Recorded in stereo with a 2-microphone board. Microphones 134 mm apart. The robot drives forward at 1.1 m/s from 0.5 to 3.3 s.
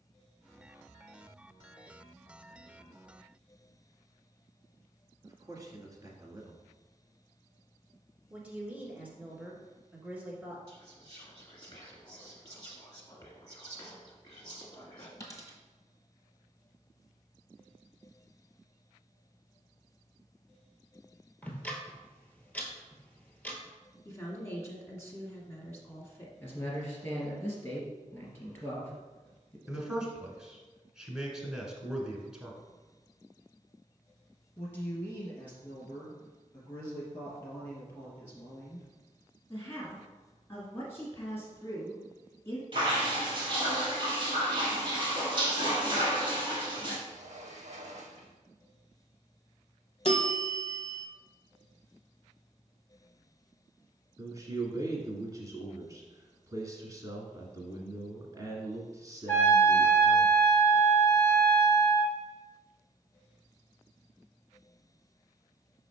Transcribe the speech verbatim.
Of course, she looks back a little. What do you mean? asked Milburn. A grizzly thought. He found an agent and soon had matters all fixed. As matters stand at this date, nineteen twelve. In the first place, she makes a nest worthy of a target. What do you mean? asked Milburn, a grisly thought dawning upon his mind. The half of what she passed through in So she obeyed the witch's orders, placed herself at the window, and looked sadly out.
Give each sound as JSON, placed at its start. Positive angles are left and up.
{"t": 5.2, "sound": "a man speaking", "side_deg": -30, "distance_m": 1.5}
{"t": 8.3, "sound": "a woman speaking", "side_deg": -10, "distance_m": 1.7}
{"t": 10.7, "sound": "whispering", "side_deg": 25, "distance_m": 1.3}
{"t": 15.2, "sound": "a dropped coin", "side_deg": 25, "distance_m": 1.2}
{"t": 21.4, "sound": "ticking", "side_deg": 10, "distance_m": 1.1}
{"t": 24.1, "sound": "a woman speaking", "side_deg": 20, "distance_m": 1.3}
{"t": 26.4, "sound": "a man speaking", "side_deg": 15, "distance_m": 1.9}
{"t": 29.7, "sound": "a man speaking", "side_deg": -5, "distance_m": 1.1}
{"t": 34.6, "sound": "a woman speaking", "side_deg": 15, "distance_m": 2.5}
{"t": 39.5, "sound": "a woman speaking", "side_deg": 20, "distance_m": 1.3}
{"t": 42.7, "sound": "dripping", "side_deg": -40, "distance_m": 3.0}
{"t": 47.1, "sound": "a sliding door", "side_deg": -60, "distance_m": 1.3}
{"t": 50.0, "sound": "a bell", "side_deg": 45, "distance_m": 0.7}
{"t": 54.2, "sound": "a man speaking", "side_deg": -25, "distance_m": 1.6}
{"t": 59.3, "sound": "a trumpet", "side_deg": 15, "distance_m": 1.0}